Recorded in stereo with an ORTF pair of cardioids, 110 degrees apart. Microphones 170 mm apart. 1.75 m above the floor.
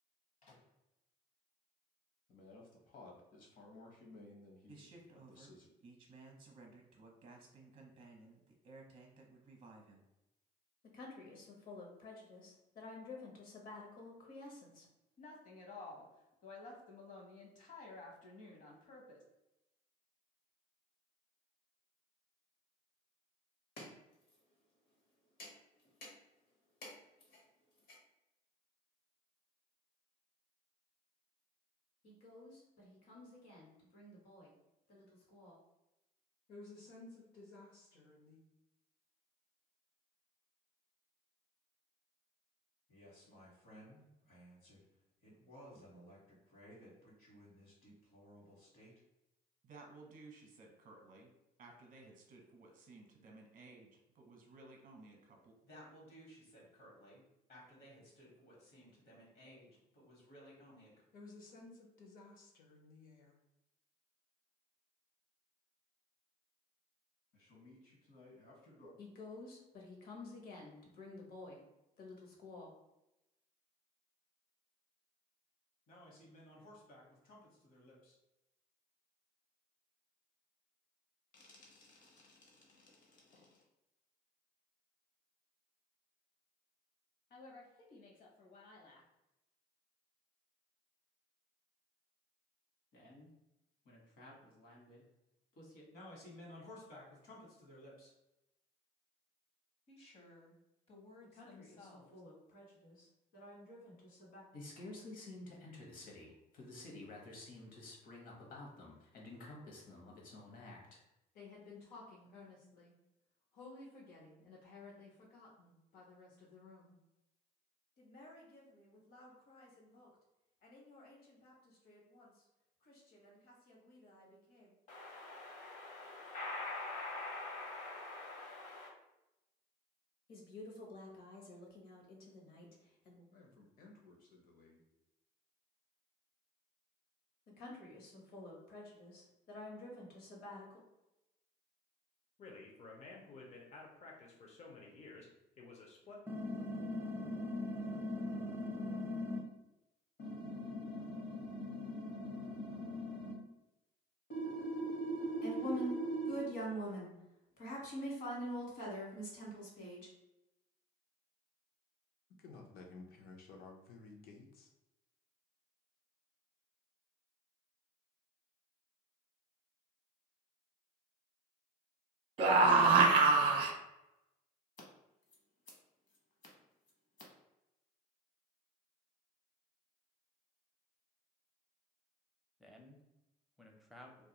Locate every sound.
0.4 s a microwave: 55° left, 1.0 m
2.3 s a man speaking: 55° left, 0.9 m
4.7 s a man speaking: 50° right, 0.7 m
10.8 s a woman speaking: 60° left, 0.9 m
15.2 s a woman speaking: 50° left, 0.9 m
23.8 s chopping: 70° left, 1.1 m
32.0 s a woman speaking: 60° left, 1.4 m
36.5 s a woman speaking: 70° left, 0.9 m
42.9 s a man speaking: 60° left, 1.3 m
49.6 s a woman speaking: 55° right, 0.7 m
55.6 s a woman speaking: 65° left, 1.3 m
61.1 s a woman speaking: 60° left, 0.7 m
67.3 s a man speaking: 65° left, 1.6 m
69.0 s a woman speaking: 65° left, 0.9 m
75.9 s a man speaking: 60° left, 1.2 m
81.3 s frying: 55° left, 0.9 m
87.3 s a woman speaking: 60° left, 1.0 m
92.9 s a man speaking: 60° left, 1.2 m
95.9 s a man speaking: 60° left, 1.3 m
99.9 s a woman speaking: 35° left, 0.7 m
101.2 s a woman speaking: 60° left, 1.3 m
104.5 s a man speaking: 55° left, 1.0 m
111.3 s a woman speaking: 70° left, 0.8 m
118.0 s a woman speaking: 65° left, 1.1 m
124.9 s an explosion: 45° left, 0.8 m
130.3 s a woman speaking: 60° left, 1.0 m
133.3 s a man speaking: 60° left, 0.8 m
137.5 s a woman speaking: 70° left, 1.1 m
142.4 s a man speaking: 45° left, 0.5 m
146.3 s typing on a keyboard: 15° right, 0.5 m
150.2 s typing on a keyboard: 65° left, 1.1 m
155.4 s a woman speaking: 60° left, 1.3 m
162.3 s a man speaking: 65° left, 0.6 m
172.4 s a scream: 50° right, 0.7 m
174.8 s scissors: 50° left, 0.9 m
182.6 s a man speaking: straight ahead, 0.5 m